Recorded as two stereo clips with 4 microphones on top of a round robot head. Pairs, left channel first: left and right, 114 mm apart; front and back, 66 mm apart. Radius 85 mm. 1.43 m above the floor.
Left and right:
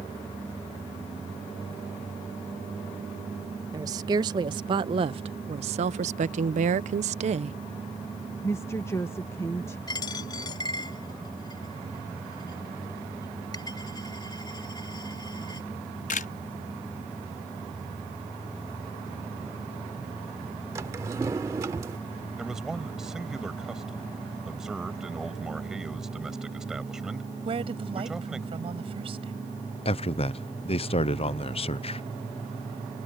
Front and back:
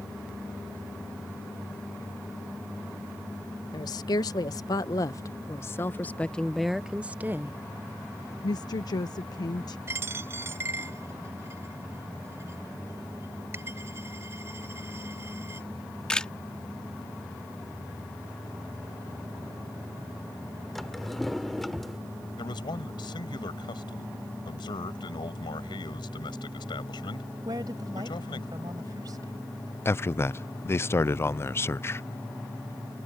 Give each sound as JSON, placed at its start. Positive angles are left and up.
{"t": 3.7, "sound": "a woman speaking", "azimuth_deg": -30}
{"t": 8.4, "sound": "a woman speaking", "azimuth_deg": 20}
{"t": 9.9, "sound": "a dropped coin", "azimuth_deg": 140}
{"t": 15.7, "sound": "a camera shutter", "azimuth_deg": 80}
{"t": 20.8, "sound": "a drawer", "azimuth_deg": -90}
{"t": 22.4, "sound": "a man speaking", "azimuth_deg": -5}
{"t": 27.4, "sound": "a woman speaking", "azimuth_deg": -130}
{"t": 29.9, "sound": "a man speaking", "azimuth_deg": 55}